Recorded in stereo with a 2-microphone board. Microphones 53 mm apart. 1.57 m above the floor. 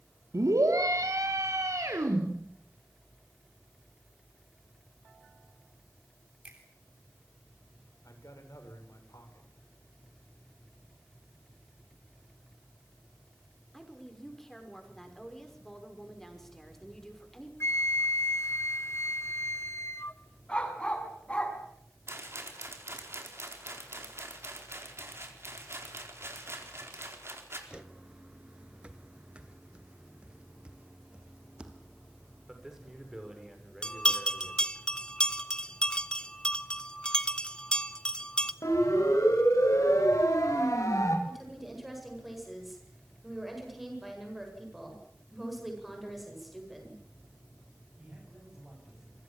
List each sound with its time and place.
0.3 s a scream: 75° right (ahead or behind), 3 m; by 2.2 s 70° right (ahead or behind), 4.5 m
6.4 s a finger snap: 30° right (ahead or behind), 9 m
8.0 s a man speaking: 85° left, 7 m
13.7 s a woman speaking: 5° left (ahead or behind), 6 m
17.6 s a flute: 55° left (ahead or behind), 1.1 m
20.5 s a dog barking: 20° left (ahead or behind), 6.5 m
22.1 s a rattle: 50° right (ahead or behind), 4.5 m
27.7 s footsteps: 15° right (ahead or behind), 1.6 m
32.5 s a man speaking: 10° right (ahead or behind), 6.5 m
33.8 s a bell: 15° left (ahead or behind), 1.1 m
38.6 s a siren: 80° left, 8.5 m; by 41.2 s 85° left, 5.5 m
41.3 s a woman speaking: 5° right (ahead or behind), 8 m
48.0 s a man speaking: 15° right (ahead or behind), 9.5 m